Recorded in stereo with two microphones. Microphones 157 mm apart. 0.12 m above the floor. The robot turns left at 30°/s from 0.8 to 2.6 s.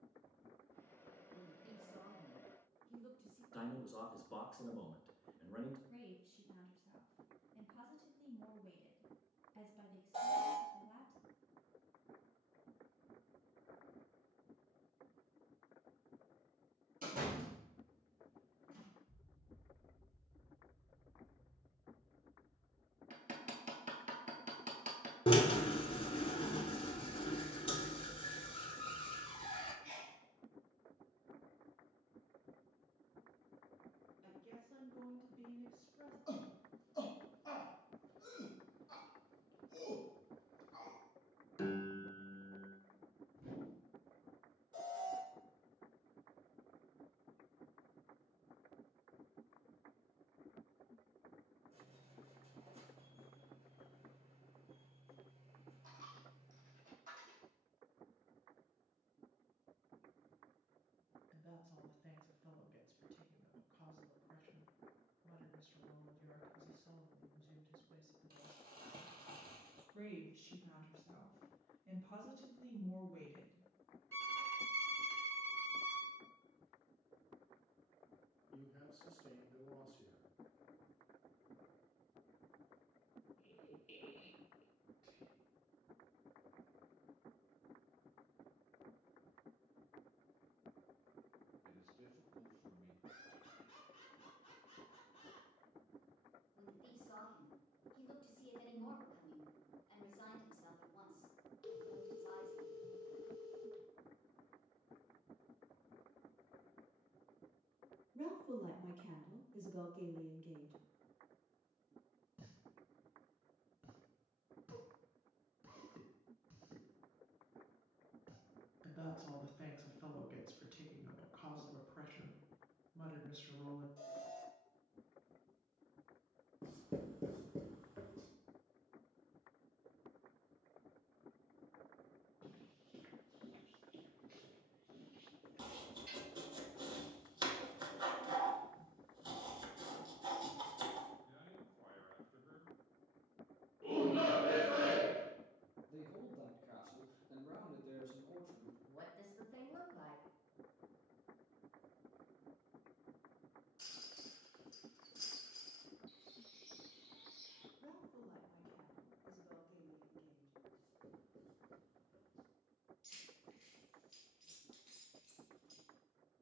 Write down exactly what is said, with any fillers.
They saw him. He looked to see Simon was off his box in a moment and running. Depraved she found herself, and positively more weighted, as by the experience of the lapse. I guess I'm going to be an express. And that's all the thanks a fellow gets for taking up a causal oppression, muttered Mister Roland-York as he sullenly resumed his place at the desk. Depraved she found herself, and positively more weighted. You have sustained a loss here. It is difficult for me. When the thief saw him, he looked to see if any more were coming, and resigned himself at once. He closed his eyes and... Ralph will light my candle, Isabel gaily engaged. And that's all the thanks a fellow gets for taking up a causal oppression, muttered Mister Roland. May I inquire after her? They hold that castle, and round it there's an orchard. What does the thing look like? Ralph will light my candle, Isabel gaily engaged.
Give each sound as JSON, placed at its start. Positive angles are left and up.
{"t": 1.3, "sound": "a woman speaking", "side_deg": -5, "distance_m": 1.2}
{"t": 3.5, "sound": "a man speaking", "side_deg": 5, "distance_m": 1.2}
{"t": 5.9, "sound": "a woman speaking", "side_deg": -45, "distance_m": 1.5}
{"t": 10.1, "sound": "an alarm", "side_deg": -45, "distance_m": 1.2}
{"t": 17.0, "sound": "a door slam", "side_deg": -65, "distance_m": 2.0}
{"t": 19.1, "sound": "an explosion", "side_deg": -25, "distance_m": 1.0}
{"t": 23.1, "sound": "hammering", "side_deg": -55, "distance_m": 0.8}
{"t": 25.3, "sound": "a drill", "side_deg": 35, "distance_m": 0.6}
{"t": 29.8, "sound": "a sneeze", "side_deg": -45, "distance_m": 2.0}
{"t": 34.2, "sound": "a woman speaking", "side_deg": -30, "distance_m": 2.0}
{"t": 36.3, "sound": "a shout", "side_deg": 25, "distance_m": 1.4}
{"t": 41.6, "sound": "a piano", "side_deg": 20, "distance_m": 0.8}
{"t": 43.4, "sound": "a whoosh", "side_deg": -70, "distance_m": 2.0}
{"t": 44.7, "sound": "an alarm", "side_deg": -30, "distance_m": 1.6}
{"t": 51.7, "sound": "a squeak", "side_deg": -40, "distance_m": 0.9}
{"t": 55.8, "sound": "a dropped coin", "side_deg": -60, "distance_m": 1.8}
{"t": 61.3, "sound": "a woman speaking", "side_deg": -10, "distance_m": 1.6}
{"t": 68.3, "sound": "crumpling", "side_deg": -80, "distance_m": 1.0}
{"t": 69.9, "sound": "a woman speaking", "side_deg": -50, "distance_m": 2.0}
{"t": 74.1, "sound": "a violin", "side_deg": 15, "distance_m": 1.5}
{"t": 78.5, "sound": "a man speaking", "side_deg": 5, "distance_m": 1.5}
{"t": 83.4, "sound": "a squeak", "side_deg": 50, "distance_m": 0.6}
{"t": 85.0, "sound": "whispering", "side_deg": -30, "distance_m": 2.0}
{"t": 91.6, "sound": "a man speaking", "side_deg": -45, "distance_m": 2.5}
{"t": 93.0, "sound": "laughter", "side_deg": 35, "distance_m": 1.4}
{"t": 96.5, "sound": "a woman speaking", "side_deg": 35, "distance_m": 1.3}
{"t": 101.6, "sound": "a phone ringing", "side_deg": 30, "distance_m": 1.1}
{"t": 108.1, "sound": "a woman speaking", "side_deg": -50, "distance_m": 2.5}
{"t": 112.4, "sound": "a pop", "side_deg": -10, "distance_m": 1.0}
{"t": 118.8, "sound": "a woman speaking", "side_deg": -10, "distance_m": 1.7}
{"t": 124.0, "sound": "an alarm", "side_deg": 30, "distance_m": 1.9}
{"t": 126.6, "sound": "writing", "side_deg": -20, "distance_m": 1.6}
{"t": 132.4, "sound": "footsteps", "side_deg": 10, "distance_m": 1.2}
{"t": 135.6, "sound": "chopping", "side_deg": -30, "distance_m": 0.8}
{"t": 141.2, "sound": "a man speaking", "side_deg": -20, "distance_m": 1.2}
{"t": 143.8, "sound": "a shout", "side_deg": -10, "distance_m": 1.1}
{"t": 145.9, "sound": "a man speaking", "side_deg": -30, "distance_m": 2.5}
{"t": 148.9, "sound": "a woman speaking", "side_deg": -10, "distance_m": 1.5}
{"t": 153.8, "sound": "a rattle", "side_deg": 25, "distance_m": 1.0}
{"t": 156.1, "sound": "a bird", "side_deg": 5, "distance_m": 1.1}
{"t": 157.8, "sound": "a woman speaking", "side_deg": -25, "distance_m": 1.6}
{"t": 160.7, "sound": "writing", "side_deg": -25, "distance_m": 1.8}
{"t": 163.0, "sound": "keys jangling", "side_deg": -55, "distance_m": 2.5}